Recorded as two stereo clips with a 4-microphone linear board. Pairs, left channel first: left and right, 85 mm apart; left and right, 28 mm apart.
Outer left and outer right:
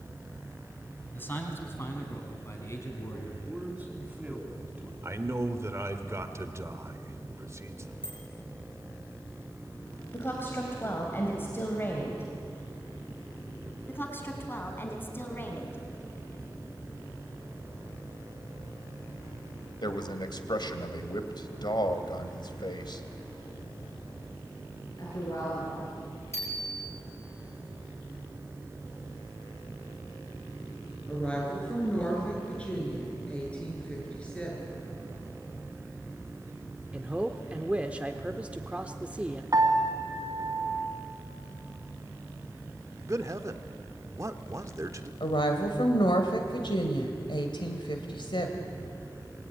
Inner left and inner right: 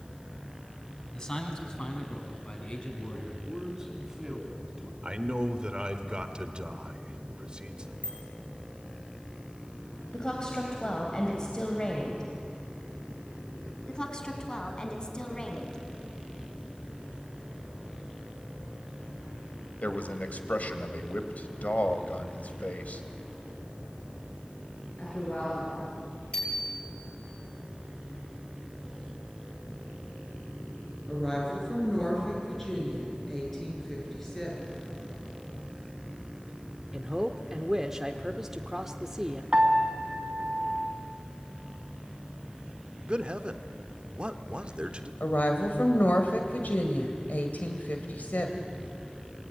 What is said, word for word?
The silence was finally broken by the aged warrior. Words fail. I know that I've got to die. Proceeds. The clock struck twelve and it still rained. The clock struck twelve and it still rained. There was an expression of a whipped dog on his face. After a while, arrival from Norfolk, Virginia, eighteen fifty-seven. In hope and wish, I purpose to cross the sea. And good heaven, what was there to... Arrival from Norfolk, Virginia, eighteen fifty-seven.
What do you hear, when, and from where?
1.1 s a man speaking: 25° left (ahead or behind), 4 m; by 3.4 s 35° left (ahead or behind), 4.5 m
3.5 s a man speaking: 5° right (ahead or behind), 3.5 m
5.0 s a man speaking: 35° right (ahead or behind), 1.8 m
8.0 s a bicycle bell: 75° left (ahead or behind), 6.5 m
10.1 s a woman speaking: 25° left (ahead or behind), 3.5 m
13.9 s a woman speaking: 25° left (ahead or behind), 4 m
19.8 s a man speaking: 60° left (ahead or behind), 2 m
25.0 s a woman speaking: 45° left (ahead or behind), 7 m
26.3 s a bicycle bell: 35° left (ahead or behind), 9 m
31.1 s a woman speaking: 10° left (ahead or behind), 8.5 m
36.9 s a man speaking: 15° right (ahead or behind), 1.1 m
39.5 s a piano: 40° right (ahead or behind), 2.5 m
43.0 s a man speaking: 40° right (ahead or behind), 1.3 m
45.2 s a woman speaking: 70° left (ahead or behind), 2 m